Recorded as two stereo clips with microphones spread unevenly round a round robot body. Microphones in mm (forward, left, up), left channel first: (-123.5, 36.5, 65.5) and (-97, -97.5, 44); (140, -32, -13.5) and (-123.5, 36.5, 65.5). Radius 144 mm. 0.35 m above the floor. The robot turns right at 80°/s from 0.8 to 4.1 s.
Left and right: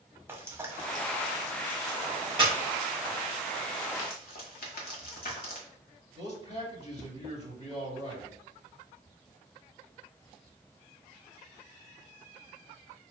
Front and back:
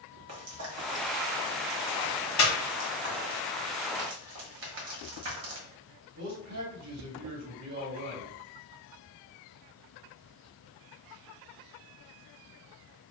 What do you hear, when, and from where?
0.3 s frying: 150° right, 1.5 m; by 5.6 s 115° left, 1.5 m
6.2 s a man speaking: 135° left, 2 m